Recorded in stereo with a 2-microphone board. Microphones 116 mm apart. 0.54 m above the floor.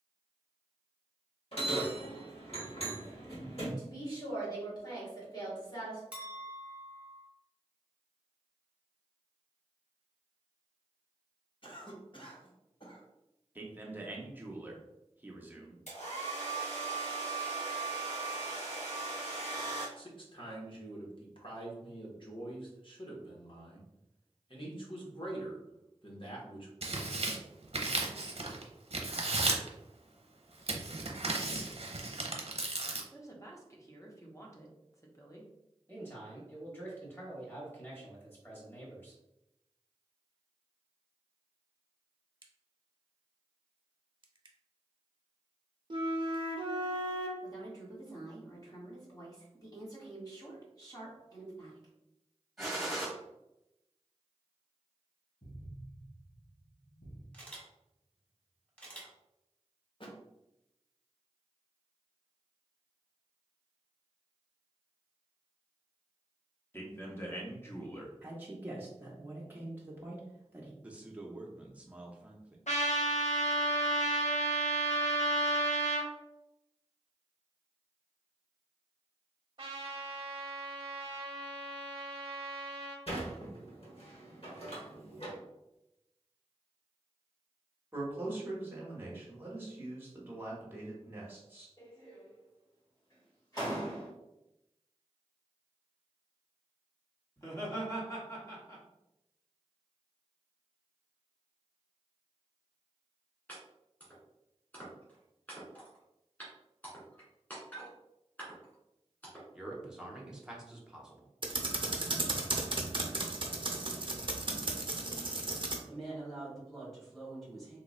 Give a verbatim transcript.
To be sure, they were planks that failed to satisfy. Take them to any jeweler, he resumed. Six times you would have deprived me of joys that should have been mine, and each was greater than that which... There's a basket here if you want it, said Billy. In time, it will drift entirely out of connection with its present neighbors. Without a droop of his eye or a tremor in his voice, the answer came short, sharp, and emphatic. Take them to any jeweler. Had she guessed that when it came to the point that he... The pseudo-workman smiled frankly. For a closer examination, let us use the dilapidated nests. Take two. Europe is arming as fast as possible. The man allowed the blood to flow into his hand.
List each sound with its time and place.
1.5 s a bell: 55° left (ahead or behind), 1.6 m
3.8 s a woman speaking: 35° left (ahead or behind), 1.8 m
6.1 s a clink: 10° right (ahead or behind), 1.2 m
11.6 s a cough: 45° left (ahead or behind), 0.9 m
13.6 s a man speaking: 15° right (ahead or behind), 0.6 m
15.9 s a hair dryer: 75° left (ahead or behind), 1.5 m
20.0 s a man speaking: 45° left (ahead or behind), 1.0 m
26.8 s tearing paper: 60° right (ahead or behind), 0.6 m
33.1 s a woman speaking: 25° left (ahead or behind), 0.7 m
35.9 s a man speaking: 20° left (ahead or behind), 1.3 m
42.4 s a crack: 45° right (ahead or behind), 0.6 m
45.9 s a flute: 45° right (ahead or behind), 0.5 m
47.4 s a woman speaking: 30° left (ahead or behind), 1.3 m
52.6 s a gunshot: centre (ahead or behind), 1.9 m
55.4 s an explosion: 45° left (ahead or behind), 1.5 m
57.3 s a camera shutter: 10° left (ahead or behind), 1.1 m
60.0 s a thud: 45° left (ahead or behind), 0.7 m
66.7 s a man speaking: 20° left (ahead or behind), 0.8 m
68.2 s a man speaking: 15° right (ahead or behind), 0.6 m
70.8 s a man speaking: 10° right (ahead or behind), 0.6 m
72.7 s a trumpet: 80° left, 0.6 m
79.6 s a trumpet: 45° right (ahead or behind), 0.7 m
83.1 s a sliding door: 55° left (ahead or behind), 1.2 m
87.9 s a man speaking: 20° right (ahead or behind), 1.0 m
91.8 s a door slam: 35° left (ahead or behind), 1.6 m
97.4 s laughter: 25° left (ahead or behind), 1.2 m
103.5 s chopping: 15° left (ahead or behind), 1.5 m
109.5 s a man speaking: 5° right (ahead or behind), 0.8 m
111.4 s typing on a keyboard: 45° right (ahead or behind), 0.5 m
115.9 s a woman speaking: centre (ahead or behind), 2.0 m